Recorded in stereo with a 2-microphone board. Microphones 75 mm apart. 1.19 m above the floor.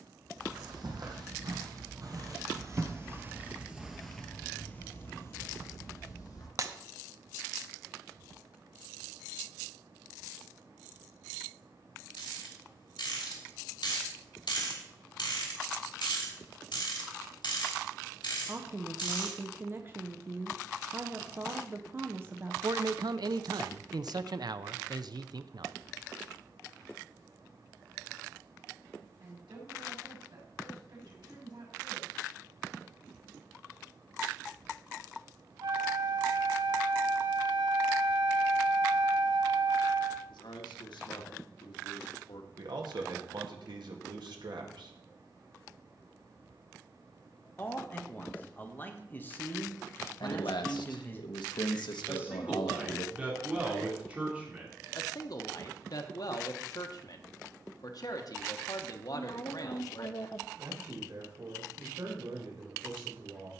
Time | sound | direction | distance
0.3 | footsteps | 70° right (ahead or behind) | 3.5 m
6.6 | breaking glass | 45° right (ahead or behind) | 0.7 m
12.2 | a rattle | 85° left | 3 m
18.5 | a woman speaking | 30° right (ahead or behind) | 0.7 m
22.6 | a man speaking | 65° right (ahead or behind) | 0.5 m
29.2 | a woman speaking | 90° right | 7 m
35.6 | a flute | 75° right (ahead or behind) | 1.1 m
40.3 | a man speaking | 80° left | 1.6 m
42.6 | a man speaking | 80° right | 1.9 m
47.6 | a man speaking | 25° left (ahead or behind) | 1.5 m
50.2 | a man speaking | 75° left (ahead or behind) | 1.1 m
52.1 | a man speaking | 15° right (ahead or behind) | 3 m
54.9 | a man speaking | 55° left (ahead or behind) | 1.2 m
59.1 | a woman speaking | 50° left (ahead or behind) | 0.6 m
60.6 | a man speaking | 85° right | 4 m